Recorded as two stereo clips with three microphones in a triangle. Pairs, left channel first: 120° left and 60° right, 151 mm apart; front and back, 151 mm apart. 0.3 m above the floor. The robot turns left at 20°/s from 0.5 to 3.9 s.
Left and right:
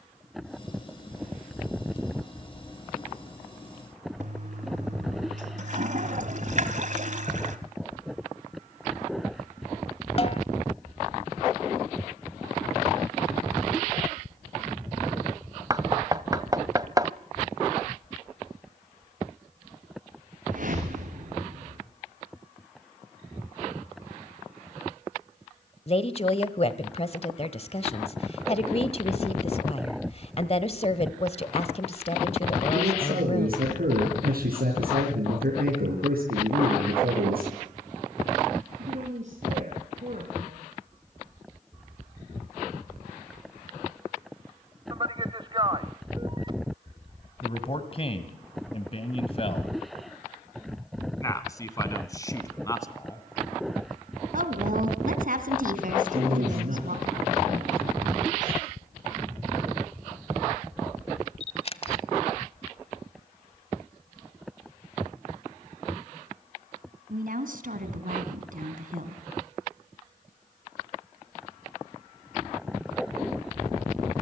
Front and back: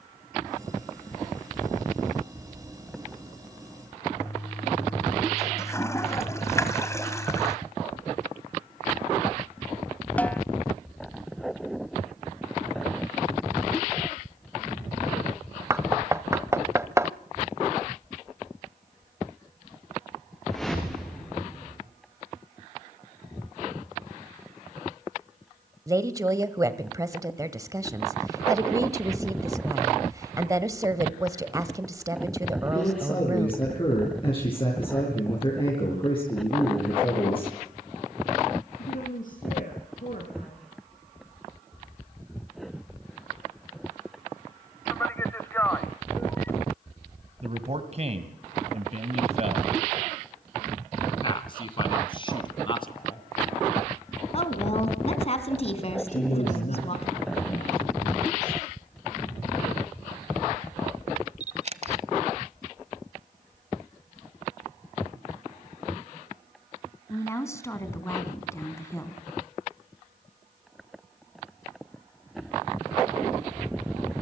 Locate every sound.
4.2 s a toilet flushing: 70° right, 1.7 m
10.2 s a snare drum: 75° left, 0.7 m
15.7 s knocking: 115° right, 0.8 m
20.5 s a whoosh: 90° right, 5.5 m
25.9 s a woman speaking: 125° left, 1.2 m
32.8 s a man speaking: 55° right, 6 m
38.8 s a woman speaking: 25° right, 3.5 m
44.9 s a man speaking: 65° right, 1.6 m
47.4 s a man speaking: 155° left, 1.9 m
51.2 s a man speaking: 55° left, 2 m
54.3 s a woman speaking: 45° right, 3 m
56.1 s a man speaking: 30° right, 4 m
61.4 s a camera shutter: 155° left, 1.1 m
67.1 s a woman speaking: 70° right, 3 m